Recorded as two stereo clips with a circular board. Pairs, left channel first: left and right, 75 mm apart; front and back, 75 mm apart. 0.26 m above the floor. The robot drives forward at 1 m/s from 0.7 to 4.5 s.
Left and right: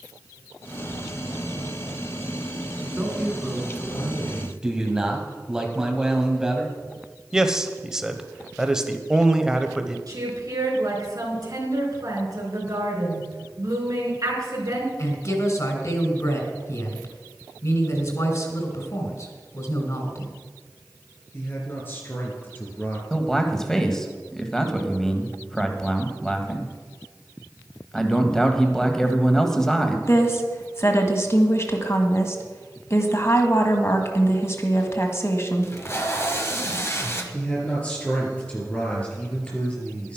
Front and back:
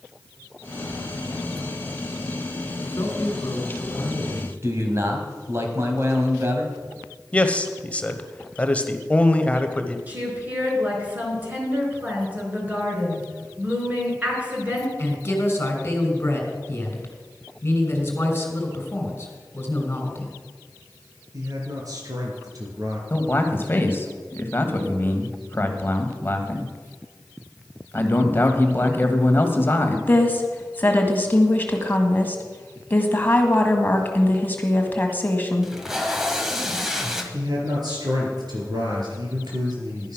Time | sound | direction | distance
2.8 | a man speaking | 15° right | 3.5 m
4.6 | a man speaking | 165° right | 1.9 m
7.3 | a man speaking | 25° right | 0.9 m
10.1 | a woman speaking | 115° right | 4 m
15.0 | a woman speaking | 55° left | 2.5 m
21.3 | a man speaking | 150° left | 3.5 m
23.1 | a man speaking | 10° left | 1.4 m
30.1 | a woman speaking | 55° left | 1.7 m
35.6 | tape being pulled | 100° left | 1.4 m
37.3 | a man speaking | 160° left | 4.5 m